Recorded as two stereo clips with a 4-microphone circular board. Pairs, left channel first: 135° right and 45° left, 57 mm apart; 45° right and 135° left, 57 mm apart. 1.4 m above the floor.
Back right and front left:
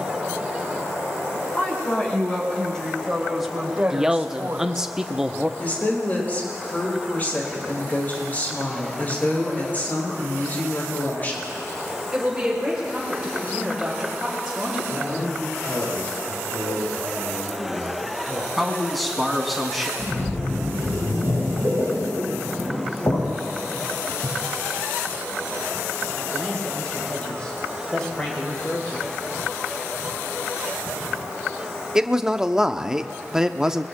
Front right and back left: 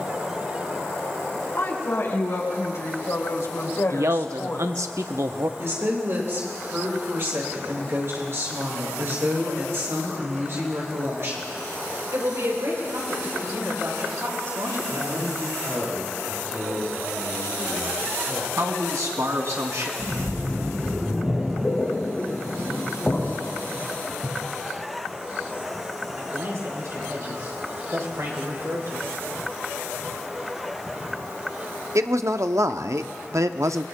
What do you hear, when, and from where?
1.6 s a woman speaking: 75° right, 4.5 m; by 4.9 s 5° left, 2.5 m
3.9 s a man speaking: 125° left, 0.7 m
5.6 s a woman speaking: 165° left, 5.5 m
12.1 s a woman speaking: 125° left, 7 m
14.9 s a man speaking: 160° right, 8 m
18.6 s a man speaking: 135° left, 2.5 m
20.0 s a splash: 130° right, 6 m
26.2 s a man speaking: 155° left, 4.5 m
31.9 s a man speaking: 125° left, 0.6 m